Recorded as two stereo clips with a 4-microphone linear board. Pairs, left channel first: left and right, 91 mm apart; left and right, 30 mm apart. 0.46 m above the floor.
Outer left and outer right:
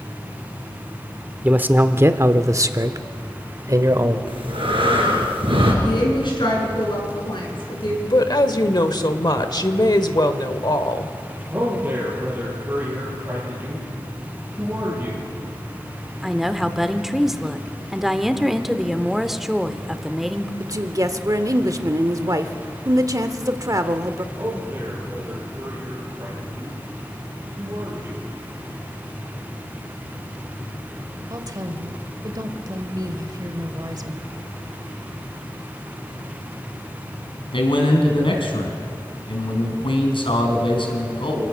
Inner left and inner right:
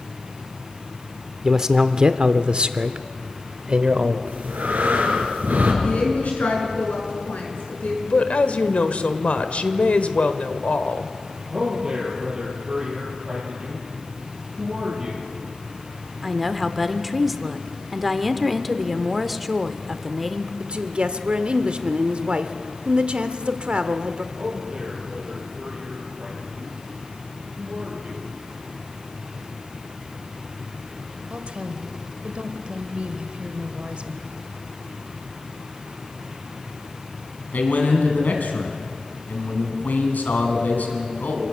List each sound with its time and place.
1.4 s a man speaking: 20° right (ahead or behind), 0.9 m; by 4.2 s 40° right (ahead or behind), 1.4 m
4.3 s breathing: 80° right, 4.5 m
5.8 s a woman speaking: 60° left (ahead or behind), 6.5 m
8.0 s a woman speaking: 50° left (ahead or behind), 1.2 m
11.5 s a man speaking: 20° right (ahead or behind), 10 m
16.2 s a woman speaking: 5° right (ahead or behind), 1.0 m
20.6 s a woman speaking: 40° right (ahead or behind), 1.1 m
24.3 s a man speaking: 25° right (ahead or behind), 8 m
31.3 s a woman speaking: 45° right (ahead or behind), 1.6 m
37.5 s a man speaking: 75° left (ahead or behind), 3 m